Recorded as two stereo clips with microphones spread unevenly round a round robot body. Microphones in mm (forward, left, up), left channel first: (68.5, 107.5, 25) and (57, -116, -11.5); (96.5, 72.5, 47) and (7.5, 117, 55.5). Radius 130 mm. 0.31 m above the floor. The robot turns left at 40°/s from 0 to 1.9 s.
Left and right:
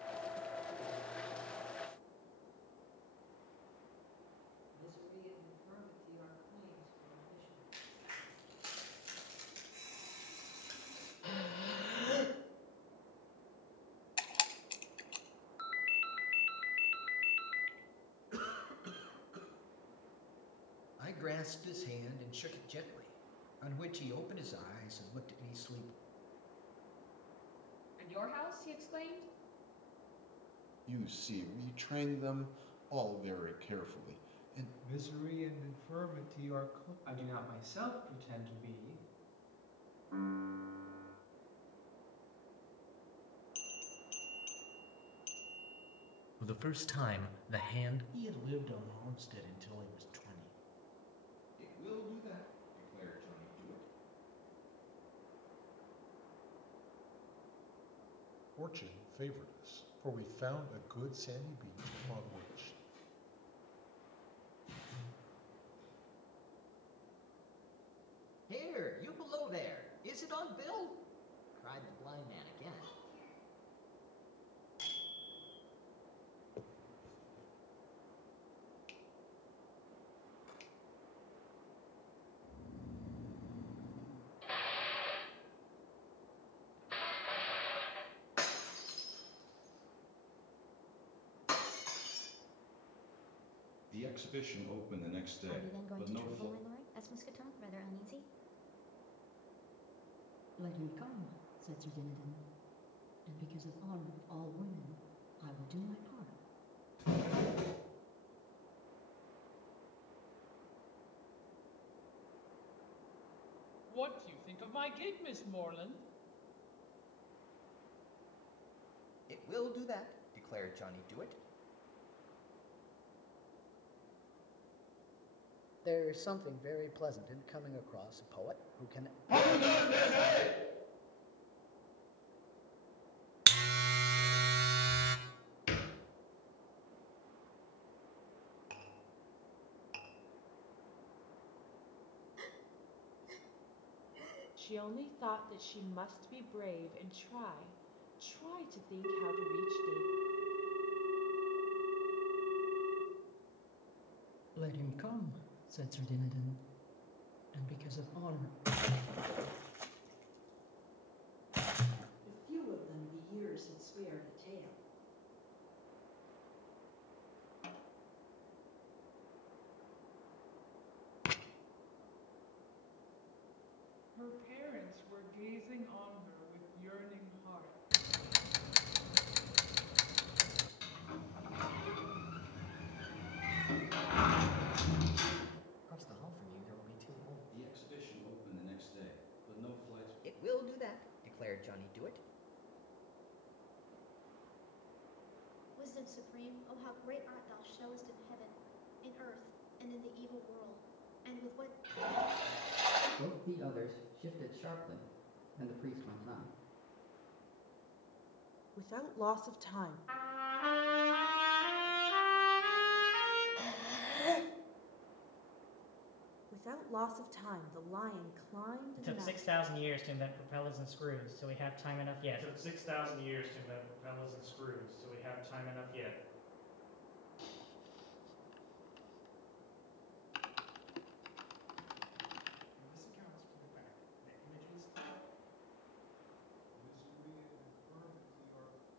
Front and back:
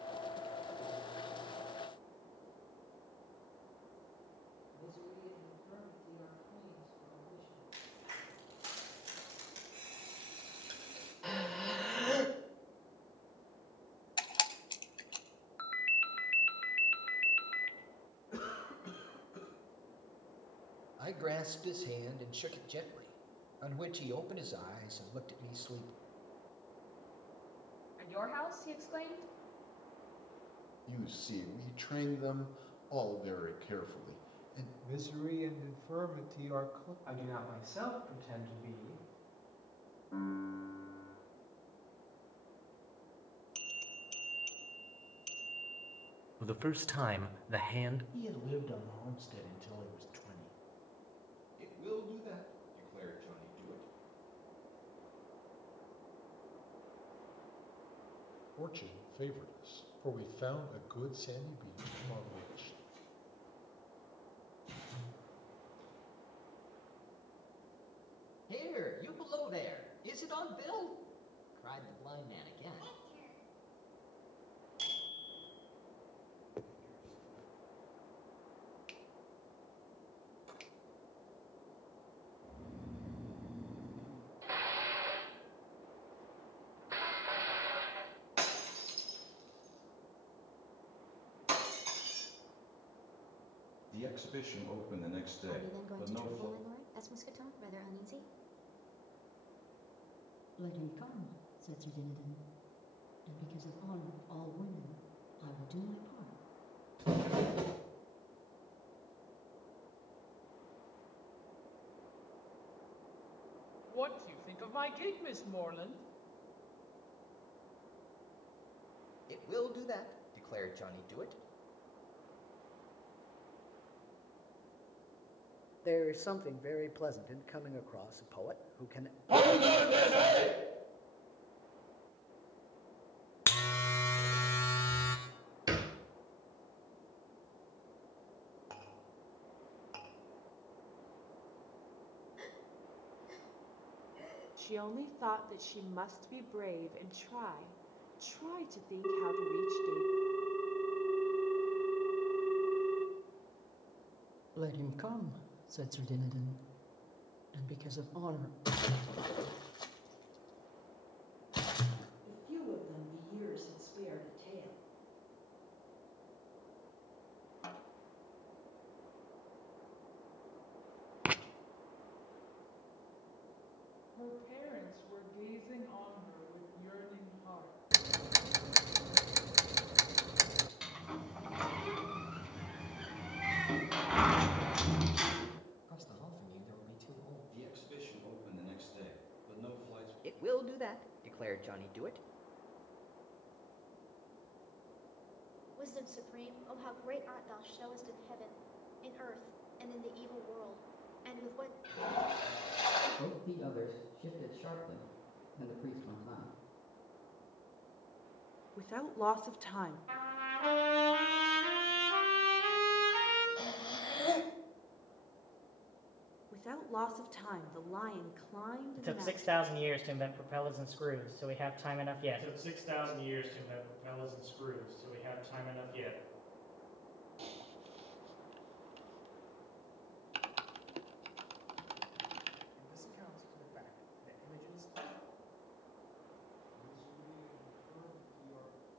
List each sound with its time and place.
4.7 s a man speaking: 95° right, 7 m
7.7 s a crack: 165° right, 4.5 m
9.7 s a running tap: 165° right, 1.3 m
11.2 s breathing: 60° left, 3 m
14.2 s a camera shutter: 15° left, 0.8 m
15.6 s a ringtone: 45° left, 1.1 m
18.3 s a cough: 90° right, 3.5 m
21.0 s a man speaking: 125° left, 1.6 m
28.0 s a woman speaking: 35° left, 2 m
30.9 s a man speaking: 40° right, 1.6 m
34.8 s a man speaking: 115° left, 2 m
37.0 s a man speaking: 130° right, 4 m
40.1 s a piano: 95° right, 7.5 m
43.5 s a bell: 60° left, 3.5 m
46.4 s a man speaking: 85° left, 1.1 m
48.1 s a man speaking: 95° right, 2 m
51.6 s a man speaking: 155° left, 4 m
58.6 s a man speaking: 30° right, 1.6 m
61.8 s a splash: 155° left, 7 m
68.5 s a man speaking: 10° left, 2.5 m
72.8 s a child speaking: 145° left, 10 m
74.8 s a bicycle bell: 170° left, 10 m
76.6 s a finger snap: 70° left, 0.9 m
80.5 s chopping: 150° left, 7 m
82.4 s snoring: 75° left, 1.6 m
84.4 s dishes clattering: 175° right, 0.7 m
88.4 s breaking glass: 170° left, 2.5 m
93.9 s a man speaking: 145° right, 2.5 m
95.5 s a woman speaking: 175° right, 1.0 m
100.6 s a woman speaking: 30° right, 4 m
107.0 s crumpling: 120° left, 7.5 m
113.9 s a woman speaking: 25° left, 1.7 m
119.3 s a man speaking: 5° left, 1.6 m
125.8 s a man speaking: 10° left, 1.1 m
129.3 s a shout: 150° left, 1.9 m
133.5 s a buzzer: 85° right, 0.9 m
135.7 s a thud: 100° left, 2 m
138.7 s a clink: 145° right, 0.9 m
142.4 s a gasp: 120° right, 1.1 m
144.6 s a woman speaking: 155° left, 1.0 m
149.0 s a ringtone: 110° right, 0.9 m
154.6 s a woman speaking: 125° left, 1.2 m
158.7 s a splash: 25° right, 1.2 m
162.2 s a woman speaking: 170° right, 7 m
167.6 s a snare drum: 25° left, 1.6 m
171.2 s writing: 75° left, 0.5 m
174.2 s a woman speaking: 70° right, 3.5 m
177.9 s ticking: 90° left, 0.7 m
180.8 s a sliding door: 70° left, 1.5 m
185.9 s a man speaking: straight ahead, 4 m
187.5 s a man speaking: 160° left, 4 m
190.2 s a man speaking: 85° left, 0.9 m
195.8 s a woman speaking: 75° left, 1.7 m
201.8 s a toilet flushing: 35° right, 7 m
203.2 s a man speaking: 55° right, 3.5 m
208.8 s a woman speaking: 20° left, 1.0 m
210.1 s a trumpet: 175° left, 3 m
213.6 s breathing: straight ahead, 1.6 m
216.5 s a woman speaking: 80° right, 1.1 m
219.0 s a man speaking: 85° left, 1.3 m
222.3 s a man speaking: straight behind, 9 m
227.4 s typing on a keyboard: 130° left, 0.5 m
232.8 s a man speaking: 100° left, 7 m
235.0 s a snare drum: 140° left, 10 m
236.8 s a man speaking: 115° right, 8.5 m